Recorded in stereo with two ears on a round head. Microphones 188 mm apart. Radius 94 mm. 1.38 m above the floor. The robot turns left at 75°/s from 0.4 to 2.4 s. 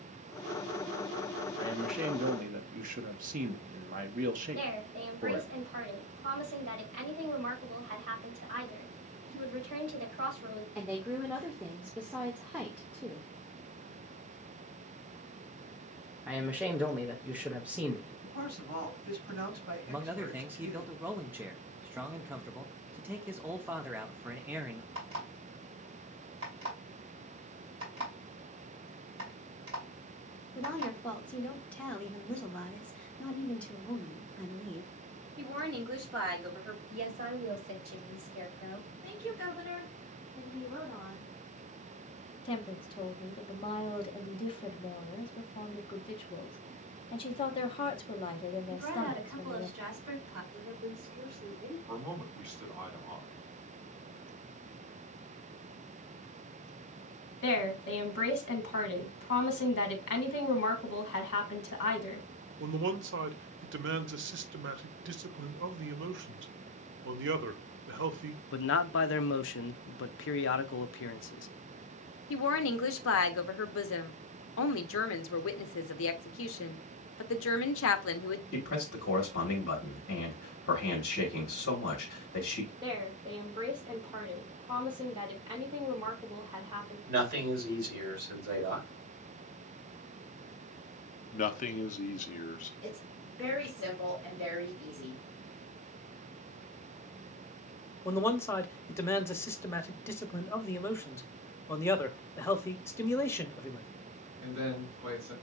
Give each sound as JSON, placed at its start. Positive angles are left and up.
{"t": 1.6, "sound": "a man speaking", "azimuth_deg": 25, "distance_m": 0.8}
{"t": 4.5, "sound": "a woman speaking", "side_deg": -45, "distance_m": 3.5}
{"t": 10.8, "sound": "a woman speaking", "side_deg": -5, "distance_m": 0.9}
{"t": 16.3, "sound": "a man speaking", "side_deg": -5, "distance_m": 0.9}
{"t": 18.2, "sound": "a man speaking", "side_deg": -45, "distance_m": 4.0}
{"t": 19.9, "sound": "a man speaking", "side_deg": -10, "distance_m": 0.7}
{"t": 24.9, "sound": "an alarm clock", "side_deg": -30, "distance_m": 2.5}
{"t": 30.6, "sound": "a woman speaking", "side_deg": 5, "distance_m": 1.1}
{"t": 35.4, "sound": "a woman speaking", "side_deg": -25, "distance_m": 2.5}
{"t": 36.9, "sound": "a woman speaking", "side_deg": -45, "distance_m": 3.0}
{"t": 39.0, "sound": "a woman speaking", "side_deg": -50, "distance_m": 4.0}
{"t": 42.5, "sound": "a woman speaking", "side_deg": 25, "distance_m": 0.9}
{"t": 48.7, "sound": "a woman speaking", "side_deg": -45, "distance_m": 4.0}
{"t": 50.5, "sound": "a woman speaking", "side_deg": -45, "distance_m": 2.0}
{"t": 51.9, "sound": "a man speaking", "side_deg": -35, "distance_m": 3.5}
{"t": 57.4, "sound": "a woman speaking", "side_deg": 55, "distance_m": 1.7}
{"t": 62.6, "sound": "a man speaking", "side_deg": -60, "distance_m": 0.7}
{"t": 68.5, "sound": "a man speaking", "side_deg": 60, "distance_m": 0.5}
{"t": 72.3, "sound": "a woman speaking", "side_deg": 65, "distance_m": 0.7}
{"t": 78.5, "sound": "a man speaking", "side_deg": 55, "distance_m": 1.3}
{"t": 82.8, "sound": "a woman speaking", "side_deg": -20, "distance_m": 1.9}
{"t": 87.1, "sound": "a man speaking", "side_deg": -45, "distance_m": 2.5}
{"t": 91.3, "sound": "a man speaking", "side_deg": 35, "distance_m": 0.6}
{"t": 92.8, "sound": "a woman speaking", "side_deg": -30, "distance_m": 2.0}
{"t": 98.0, "sound": "a man speaking", "side_deg": 10, "distance_m": 0.7}
{"t": 104.4, "sound": "a man speaking", "side_deg": -25, "distance_m": 2.0}